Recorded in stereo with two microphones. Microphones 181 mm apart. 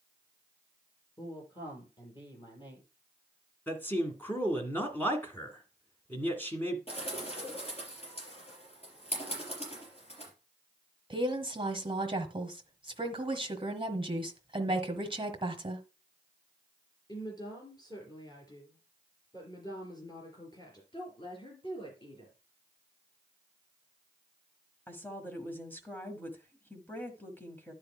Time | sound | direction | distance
1.2 | a man speaking | 25° left (ahead or behind) | 6.5 m
3.7 | a man speaking | 10° left (ahead or behind) | 1.9 m
6.9 | a bird | 35° left (ahead or behind) | 4 m
11.1 | a woman speaking | 30° right (ahead or behind) | 1.3 m
17.1 | a woman speaking | 25° left (ahead or behind) | 4 m
20.9 | a woman speaking | 30° left (ahead or behind) | 4 m
24.9 | a woman speaking | 10° left (ahead or behind) | 1.6 m